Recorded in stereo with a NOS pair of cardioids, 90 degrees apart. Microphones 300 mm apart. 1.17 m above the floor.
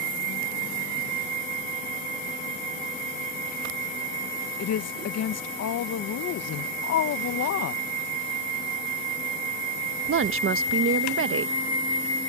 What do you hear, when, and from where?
4.6 s a woman speaking: 60° left
10.1 s a woman speaking: 45° right